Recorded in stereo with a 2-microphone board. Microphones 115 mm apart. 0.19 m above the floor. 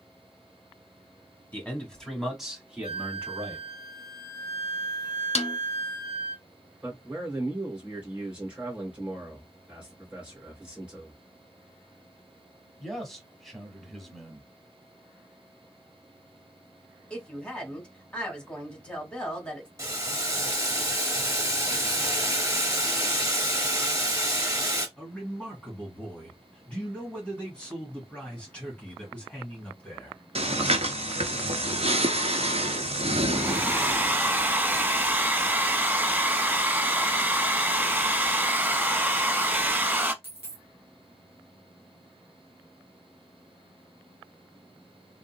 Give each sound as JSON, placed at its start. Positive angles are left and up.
{"t": 1.5, "sound": "a man speaking", "side_deg": 15, "distance_m": 1.3}
{"t": 2.8, "sound": "a flute", "side_deg": -50, "distance_m": 1.0}
{"t": 5.3, "sound": "a snare drum", "side_deg": 70, "distance_m": 0.6}
{"t": 6.8, "sound": "a man speaking", "side_deg": -10, "distance_m": 2.0}
{"t": 12.8, "sound": "a man speaking", "side_deg": 0, "distance_m": 1.0}
{"t": 17.1, "sound": "a woman speaking", "side_deg": 10, "distance_m": 1.3}
{"t": 19.8, "sound": "boiling", "side_deg": -30, "distance_m": 1.1}
{"t": 25.0, "sound": "a man speaking", "side_deg": 10, "distance_m": 1.6}
{"t": 30.4, "sound": "breathing", "side_deg": -60, "distance_m": 0.7}
{"t": 33.3, "sound": "a hair dryer", "side_deg": -15, "distance_m": 0.5}
{"t": 40.2, "sound": "a dropped coin", "side_deg": 20, "distance_m": 1.5}